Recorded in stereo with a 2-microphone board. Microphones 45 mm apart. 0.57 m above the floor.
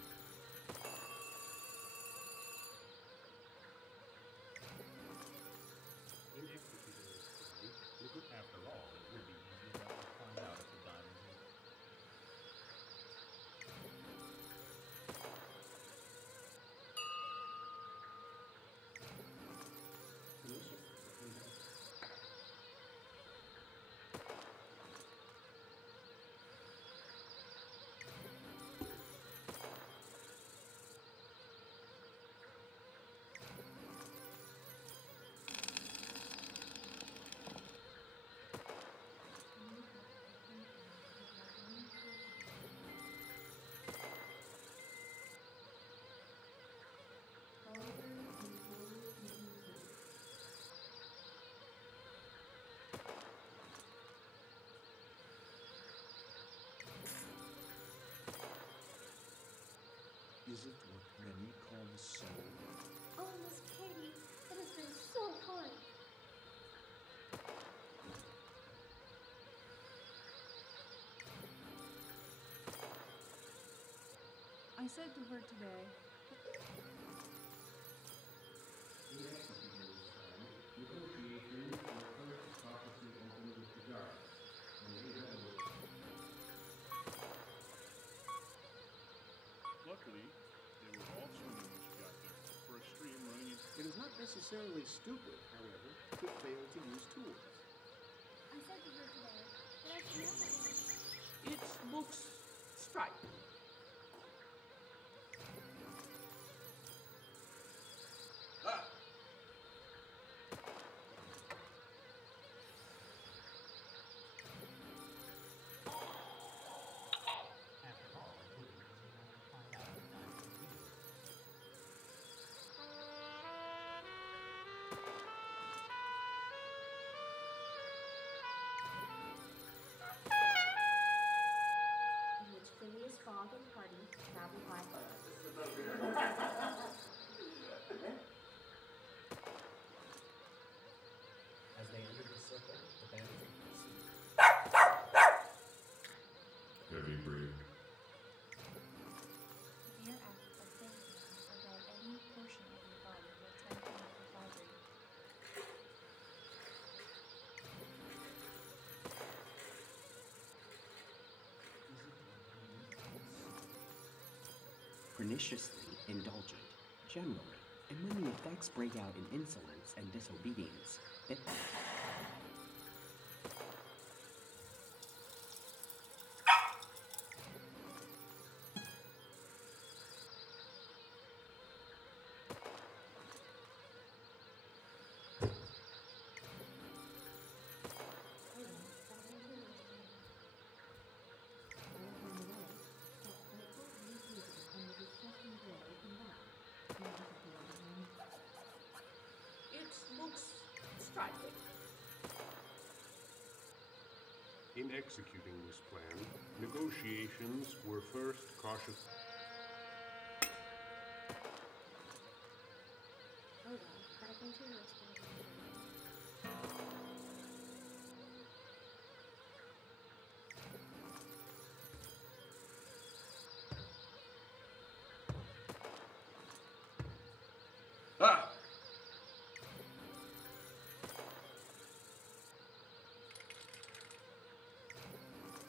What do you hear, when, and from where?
0.8 s a phone ringing: 70° left (ahead or behind), 6.5 m
6.3 s a man speaking: 40° right (ahead or behind), 1.5 m
8.3 s a man speaking: 35° right (ahead or behind), 1.0 m
10.4 s a cowbell: 55° left (ahead or behind), 0.6 m
17.0 s a bell: 45° left (ahead or behind), 0.9 m
20.4 s a woman speaking: 45° left (ahead or behind), 1.8 m
22.0 s a clap: 70° left (ahead or behind), 4 m
28.8 s dishes clattering: 65° left (ahead or behind), 3 m
35.5 s frying: 35° left (ahead or behind), 0.5 m
39.5 s a woman speaking: 80° left, 9.5 m
41.9 s a microwave: 40° left (ahead or behind), 1.4 m
47.6 s a woman speaking: 50° left (ahead or behind), 5 m
57.0 s a dropped coin: 80° left, 1.5 m
60.5 s a man speaking: 5° right (ahead or behind), 0.8 m
63.2 s a woman speaking: 20° right (ahead or behind), 1.7 m
68.0 s a bird: 60° left (ahead or behind), 8.5 m
74.8 s a woman speaking: centre (ahead or behind), 0.8 m
76.5 s a cowbell: 80° left, 6 m
79.1 s a man speaking: 25° left (ahead or behind), 7.5 m
85.6 s a camera shutter: 10° right (ahead or behind), 0.6 m
89.8 s a man speaking: centre (ahead or behind), 0.6 m
93.8 s a man speaking: 25° right (ahead or behind), 0.7 m
98.5 s a woman speaking: 40° left (ahead or behind), 1.1 m
99.8 s a bird: 35° right (ahead or behind), 0.5 m
101.4 s a woman speaking: 15° left (ahead or behind), 1.0 m
103.2 s an explosion: 70° left (ahead or behind), 9.5 m
108.6 s a shout: 15° left (ahead or behind), 1.9 m
111.2 s a sliding door: 10° left (ahead or behind), 3 m
115.9 s a baby crying: 45° left (ahead or behind), 2 m
117.8 s a man speaking: 15° right (ahead or behind), 4 m
122.8 s a trumpet: 5° left (ahead or behind), 1.4 m
130.0 s a trumpet: 30° left (ahead or behind), 0.7 m
132.4 s a woman speaking: 35° left (ahead or behind), 1.4 m
134.9 s laughter: 45° left (ahead or behind), 1.1 m
141.8 s a man speaking: 65° left (ahead or behind), 2.5 m
144.4 s a dog barking: 5° right (ahead or behind), 0.6 m
146.0 s breathing: 55° left (ahead or behind), 5 m
149.9 s a woman speaking: 5° right (ahead or behind), 0.9 m
155.2 s cutlery clinking: 80° left, 4.5 m
161.9 s a man speaking: 15° right (ahead or behind), 3.5 m
165.2 s a woman speaking: 25° left (ahead or behind), 0.6 m
171.5 s an explosion: 60° left (ahead or behind), 1.9 m
174.6 s a pop: 10° left (ahead or behind), 3 m
176.5 s a dog barking: 20° right (ahead or behind), 1.1 m
178.8 s a guitar: 55° left (ahead or behind), 2.5 m
185.4 s a whoosh: 55° right (ahead or behind), 0.6 m
188.5 s a woman speaking: 15° right (ahead or behind), 3 m
190.2 s dripping: 50° left (ahead or behind), 7 m
191.9 s a woman speaking: 65° left (ahead or behind), 3.5 m
198.1 s a zipper: 10° right (ahead or behind), 3 m
199.7 s a woman speaking: 60° left (ahead or behind), 2 m
204.8 s a man speaking: 20° left (ahead or behind), 1.0 m
209.0 s a trumpet: 5° right (ahead or behind), 4 m
210.4 s breaking glass: 40° left (ahead or behind), 0.8 m
213.6 s a woman speaking: 20° right (ahead or behind), 0.7 m
216.4 s a guitar: 20° left (ahead or behind), 2.5 m
221.9 s a thud: 20° right (ahead or behind), 3 m
228.2 s a shout: 40° left (ahead or behind), 0.7 m
233.3 s a rattle: 30° left (ahead or behind), 1.2 m